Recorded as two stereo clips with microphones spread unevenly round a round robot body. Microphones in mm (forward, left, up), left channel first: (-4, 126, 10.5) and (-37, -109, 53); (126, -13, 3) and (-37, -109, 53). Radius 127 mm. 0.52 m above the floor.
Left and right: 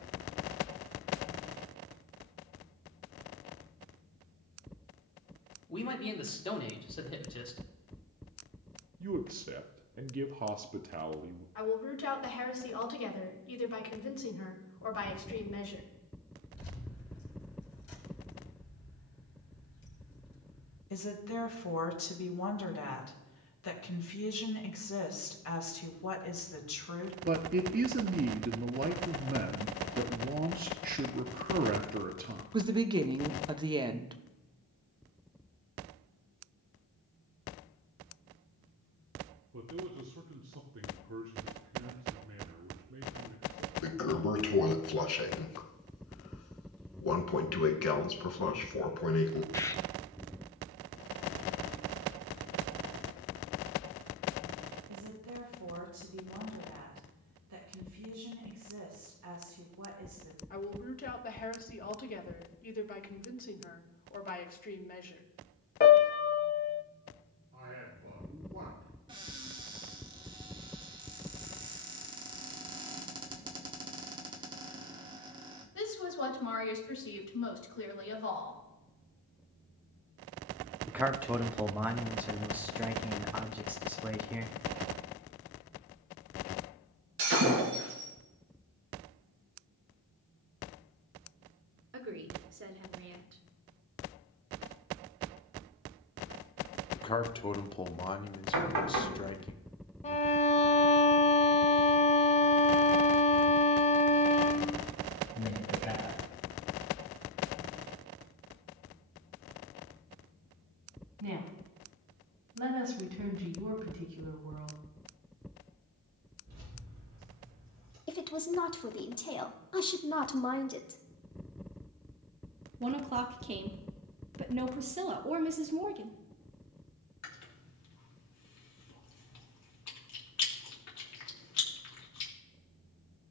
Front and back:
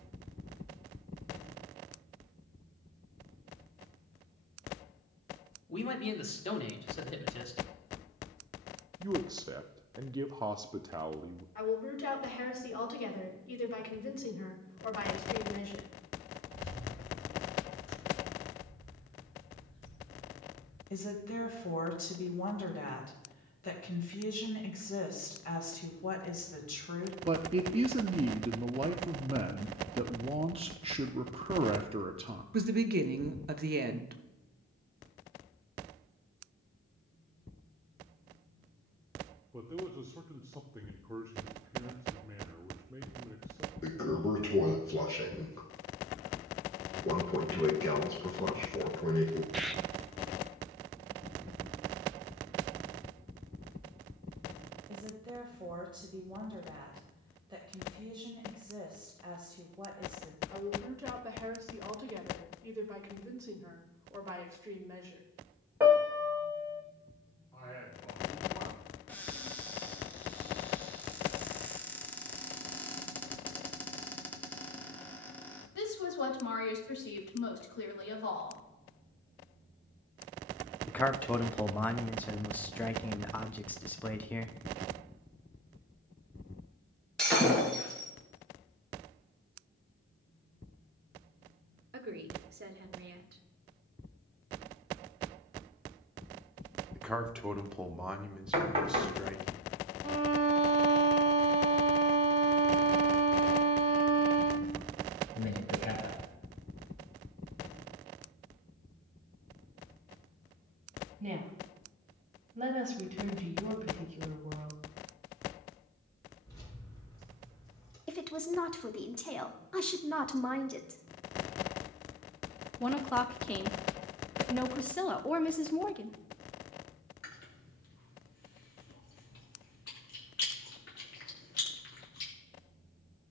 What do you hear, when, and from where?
5.7 s a man speaking: 35° left, 1.7 m
9.0 s a man speaking: 70° right, 0.7 m
11.6 s a woman speaking: 65° left, 2.5 m
16.5 s keys jangling: 45° left, 5 m
20.9 s a woman speaking: 70° left, 3 m
27.2 s a man speaking: 95° right, 0.8 m
32.5 s a woman speaking: 170° right, 0.9 m
39.5 s a man speaking: 65° right, 1.2 m
43.8 s a toilet flushing: 110° left, 1.3 m
49.5 s a bird: 75° left, 0.5 m
54.9 s a woman speaking: 80° right, 2 m
60.5 s a woman speaking: 125° left, 1.8 m
65.8 s a piano: 120° left, 1.3 m
67.5 s a man speaking: 35° right, 5 m
69.1 s a cupboard door: 25° right, 1.4 m
75.8 s a woman speaking: 50° left, 2.5 m
80.9 s a man speaking: straight ahead, 0.7 m
87.2 s breaking glass: 55° right, 4 m
91.9 s a woman speaking: 125° right, 1.7 m
97.0 s a man speaking: 105° left, 0.7 m
98.5 s knocking: 85° right, 2.5 m
100.0 s a violin: 150° left, 0.8 m
105.3 s a man speaking: 5° right, 3 m
111.2 s a woman speaking: 95° right, 3 m
116.5 s keys jangling: 40° right, 5.5 m
118.1 s a woman speaking: 80° left, 1.1 m
122.8 s a woman speaking: 35° right, 0.9 m
127.2 s chewing: 75° left, 3 m